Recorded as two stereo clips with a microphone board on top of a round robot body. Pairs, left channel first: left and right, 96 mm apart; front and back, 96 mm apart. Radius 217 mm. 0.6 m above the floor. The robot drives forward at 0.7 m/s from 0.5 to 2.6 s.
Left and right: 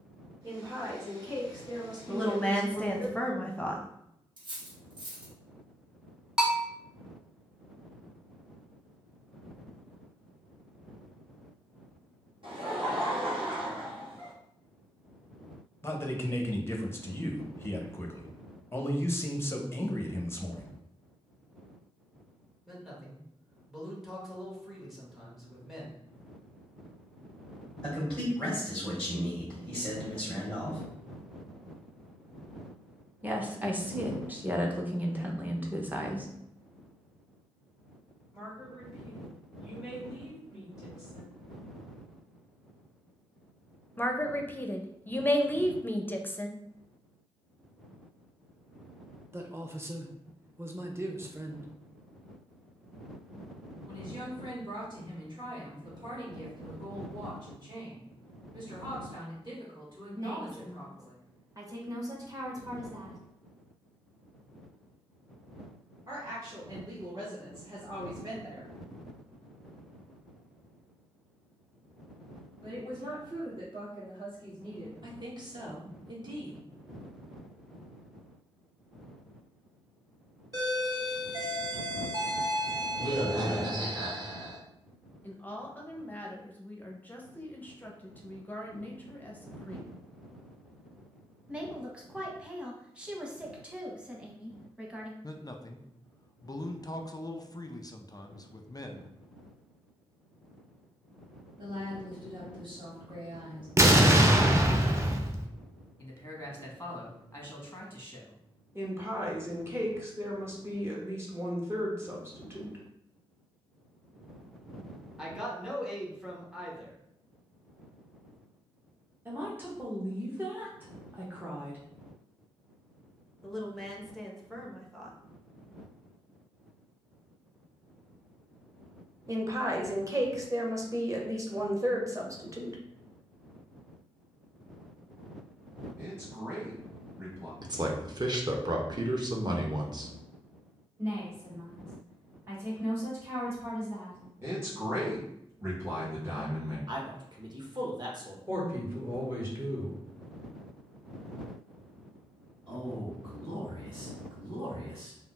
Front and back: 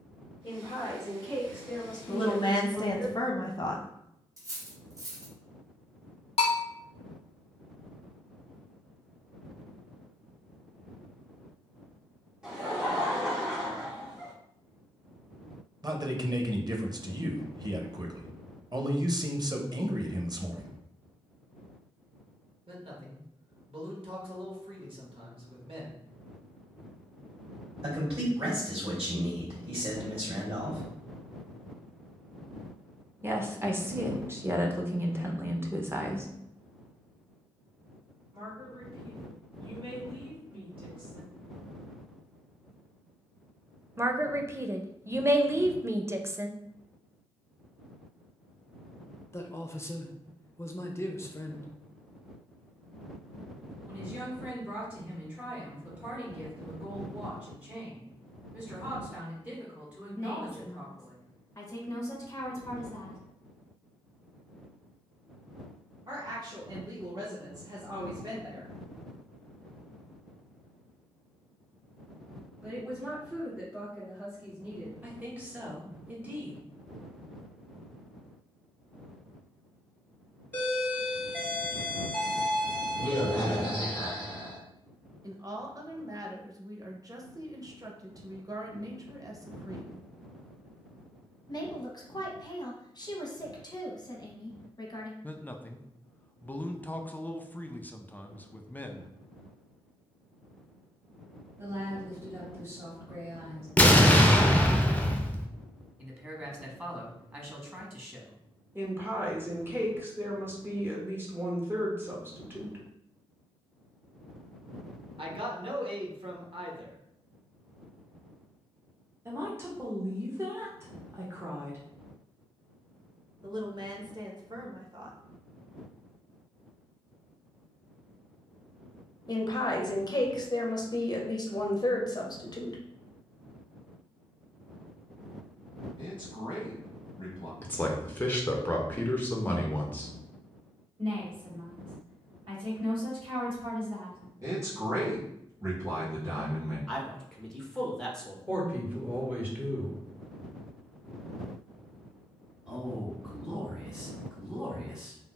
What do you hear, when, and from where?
0.4 s a woman speaking: 35° right, 1.9 m; by 3.1 s 100° right, 1.4 m
2.1 s a woman speaking: 10° left, 0.9 m; by 3.9 s 20° left, 0.6 m
4.4 s cutlery clinking: 125° right, 0.9 m
6.4 s a bell: 5° right, 0.5 m
12.4 s laughter: 100° right, 1.4 m
15.8 s a man speaking: 145° left, 0.8 m
22.7 s a man speaking: 175° right, 1.3 m
27.8 s a man speaking: 170° left, 1.9 m
33.2 s a woman speaking: 145° right, 0.8 m
38.3 s a woman speaking: 175° right, 1.6 m
44.0 s a woman speaking: 145° left, 0.6 m
49.3 s a man speaking: 45° right, 0.7 m
53.9 s a woman speaking: 105° right, 1.6 m
60.2 s a woman speaking: 50° right, 0.9 m
66.1 s a woman speaking: 140° right, 1.0 m
72.6 s a woman speaking: 100° right, 1.5 m
75.0 s a woman speaking: 110° right, 1.2 m
80.5 s a doorbell: 65° right, 1.9 m
85.2 s a woman speaking: 155° left, 0.8 m
91.5 s a woman speaking: 15° right, 1.0 m
95.2 s a man speaking: 65° left, 0.6 m
101.6 s a woman speaking: 120° right, 1.6 m
103.8 s an explosion: 60° right, 0.7 m
106.0 s a man speaking: 130° left, 1.1 m
108.8 s a woman speaking: 130° right, 1.0 m
115.2 s a man speaking: 175° right, 0.9 m
119.2 s a woman speaking: 140° right, 0.9 m
123.4 s a woman speaking: straight behind, 1.0 m
129.3 s a woman speaking: 40° right, 0.8 m
136.0 s a man speaking: 25° right, 1.0 m
137.6 s a man speaking: 65° right, 0.6 m
141.0 s a woman speaking: 155° right, 1.6 m
144.4 s a man speaking: 140° right, 1.0 m
146.9 s a man speaking: 80° right, 1.0 m
148.5 s a man speaking: 120° right, 1.3 m
152.7 s a man speaking: 95° right, 1.8 m